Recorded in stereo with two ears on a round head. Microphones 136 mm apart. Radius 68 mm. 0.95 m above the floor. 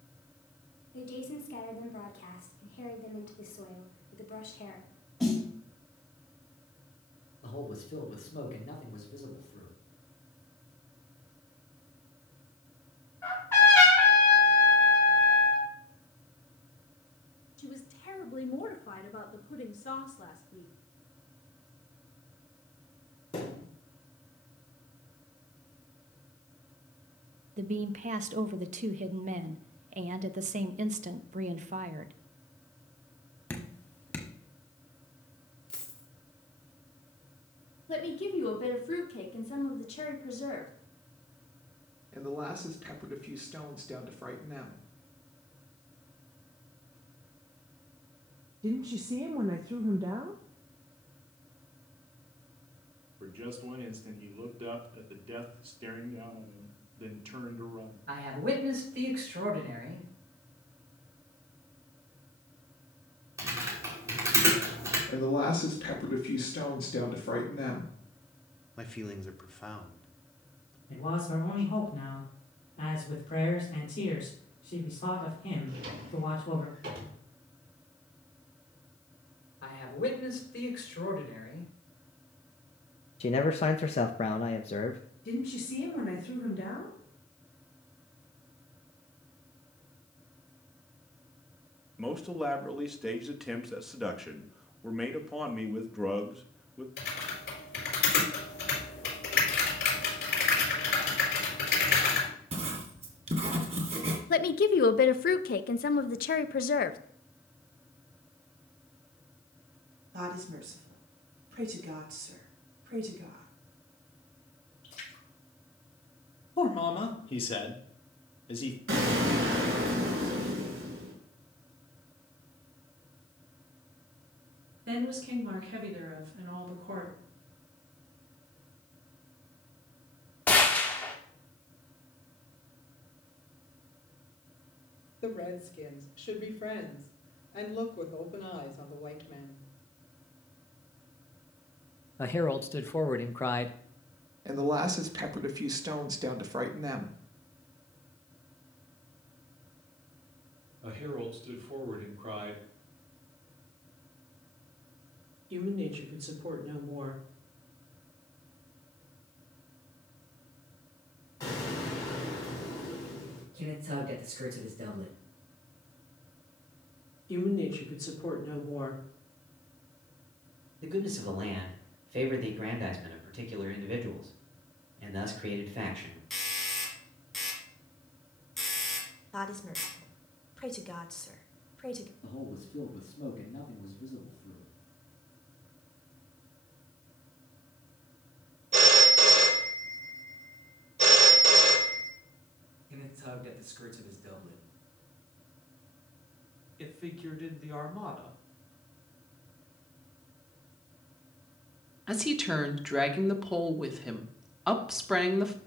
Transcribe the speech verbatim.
Then Jason scattered them broadcast and harried them into the soil with the brush hair. The hole was filled with smoke and nothing was visible through. She was terribly mortified about the pudding sauce last week. The beam passed over the two hidden men, and at the same instant, Brian fired. Let me give you a bit of fruitcake and some of the cherry preserve. And the lasses peppered a few stones down to frighten them. Didn't you see him when I threw him down? For just one instant, he looked up at the death staring down on him, then turned to run. I have witnessed the extraordinary. And the lasses peppered a few stones down to frighten them. My feelings are profound. It was her only hope now, as with prayers and tears, she besought of him to watch over her. I have witnessed the extraordinary. She never signs herself Brown, I observe. Didn't you see him when I threw him down? Most elaborately staged attempts at seduction were made upon me with drugs, with... Let me give you a bit of fruitcake and some of the cherry preserve. God is merciful. Pray to God, sir. Pray to God. Poor Mama, he said, as he... Then was King Mark heavy thereof, and all the court. The Redskins should be friends, and look with open eyes on the white men. A herald stood forward and cried, and the lasses peppered a few stones down to frighten them. A herald stood forward and cried, human nature could support no more. Kenneth tugged at the skirts of his doublet. Human nature could support no more. The goodness of the land favored the aggrandizement of particular individuals, and thus created faction. God is merciful. Pray to God, sir. Pray to God. The hole was filled with smoke and nothing was visible through it. Kenneth tugged at the skirts of his doublet. It figured in the Armada. As he turned, dragging the pole with him, up sprang the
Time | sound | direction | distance
0.9 | a woman speaking | 75° left (ahead or behind) | 1.8 m
5.2 | a snare drum | centre (ahead or behind) | 4 m
7.4 | a man speaking | 55° left (ahead or behind) | 3 m
13.2 | a trumpet | 15° left (ahead or behind) | 3 m
17.6 | a woman speaking | 50° left (ahead or behind) | 1.0 m
23.3 | a thud | 40° left (ahead or behind) | 4 m
27.6 | a woman speaking | 50° right (ahead or behind) | 0.6 m
33.5 | dripping | 10° left (ahead or behind) | 1.1 m
35.7 | a dropped coin | 5° left (ahead or behind) | 1.4 m
37.9 | a woman speaking | 45° left (ahead or behind) | 1.9 m
42.1 | a woman speaking | 10° right (ahead or behind) | 1.0 m
48.6 | a woman speaking | 25° right (ahead or behind) | 0.6 m
53.2 | a man speaking | 40° right (ahead or behind) | 1.7 m
58.1 | a man speaking | 75° right (ahead or behind) | 4 m
63.4 | typing on a keyboard | 20° right (ahead or behind) | 3 m
65.1 | a woman speaking | 70° left (ahead or behind) | 1.4 m
68.8 | a man speaking | 5° left (ahead or behind) | 0.8 m
70.9 | a man speaking | 50° left (ahead or behind) | 2 m
75.7 | a drawer | 65° right (ahead or behind) | 3.5 m
79.6 | a man speaking | 80° left | 3 m
83.2 | a man speaking | 40° left (ahead or behind) | 0.6 m
85.2 | a woman speaking | 75° left (ahead or behind) | 3 m
92.0 | a man speaking | centre (ahead or behind) | 1.0 m
97.0 | typing on a keyboard | 70° left (ahead or behind) | 5 m
102.5 | writing | 45° right (ahead or behind) | 1.8 m
104.3 | a woman speaking | 65° left (ahead or behind) | 0.5 m
110.1 | a woman speaking | 80° right | 4.5 m
114.8 | a splash | 55° left (ahead or behind) | 4.5 m
116.6 | a man speaking | 40° left (ahead or behind) | 1.4 m
118.9 | an explosion | 75° right (ahead or behind) | 3.5 m
124.9 | a woman speaking | 80° right | 4 m
130.5 | a gunshot | 10° left (ahead or behind) | 1.2 m
135.2 | a woman speaking | 50° left (ahead or behind) | 1.4 m
142.2 | a man speaking | 15° left (ahead or behind) | 0.6 m
144.4 | a woman speaking | 25° right (ahead or behind) | 1.0 m
150.8 | a man speaking | 45° right (ahead or behind) | 2.5 m
155.5 | a woman speaking | 40° right (ahead or behind) | 1.7 m
161.4 | an explosion | 25° left (ahead or behind) | 4 m
163.5 | a man speaking | 65° right (ahead or behind) | 4 m
167.3 | a woman speaking | 25° left (ahead or behind) | 1.8 m
170.8 | a man speaking | 50° right (ahead or behind) | 3 m
176.3 | a doorbell | centre (ahead or behind) | 2.5 m
179.3 | a woman speaking | 5° left (ahead or behind) | 1.2 m
182.2 | a man speaking | 45° left (ahead or behind) | 5 m
188.7 | a phone ringing | 50° right (ahead or behind) | 1.2 m
192.9 | a man speaking | 70° right (ahead or behind) | 3.5 m
196.8 | a man speaking | 5° right (ahead or behind) | 2 m
202.1 | a woman speaking | 5° right (ahead or behind) | 0.9 m